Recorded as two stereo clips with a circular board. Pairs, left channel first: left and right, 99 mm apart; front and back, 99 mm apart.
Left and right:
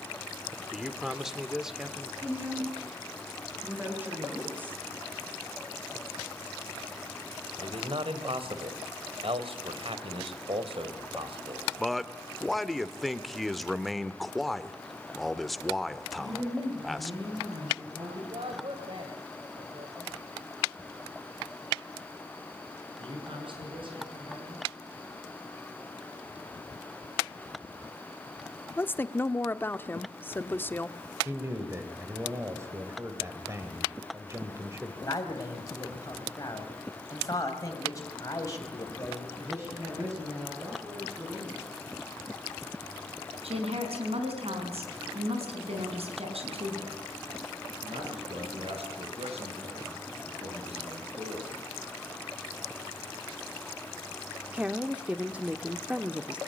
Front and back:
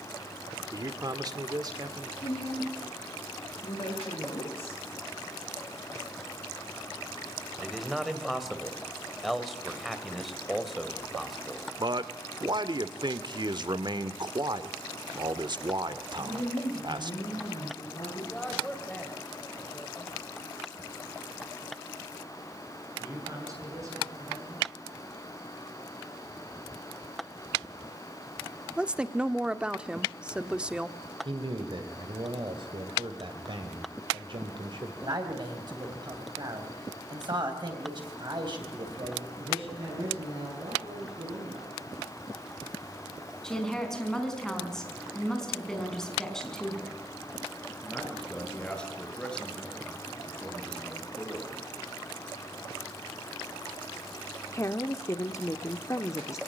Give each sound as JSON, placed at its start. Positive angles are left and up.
{"t": 0.7, "sound": "a man speaking", "azimuth_deg": -175, "distance_m": 1.5}
{"t": 2.2, "sound": "a woman speaking", "azimuth_deg": -20, "distance_m": 6.5}
{"t": 7.6, "sound": "a man speaking", "azimuth_deg": -90, "distance_m": 2.5}
{"t": 11.8, "sound": "a man speaking", "azimuth_deg": 180, "distance_m": 1.0}
{"t": 16.2, "sound": "a woman speaking", "azimuth_deg": -50, "distance_m": 8.5}
{"t": 18.3, "sound": "a man speaking", "azimuth_deg": -80, "distance_m": 2.5}
{"t": 23.0, "sound": "a man speaking", "azimuth_deg": -125, "distance_m": 7.5}
{"t": 28.8, "sound": "a woman speaking", "azimuth_deg": 120, "distance_m": 0.8}
{"t": 31.2, "sound": "a man speaking", "azimuth_deg": -150, "distance_m": 1.7}
{"t": 35.0, "sound": "a man speaking", "azimuth_deg": 145, "distance_m": 3.5}
{"t": 39.4, "sound": "a man speaking", "azimuth_deg": -155, "distance_m": 6.0}
{"t": 43.4, "sound": "a woman speaking", "azimuth_deg": -85, "distance_m": 5.0}
{"t": 47.8, "sound": "a man speaking", "azimuth_deg": -80, "distance_m": 6.0}
{"t": 54.5, "sound": "a woman speaking", "azimuth_deg": -25, "distance_m": 0.8}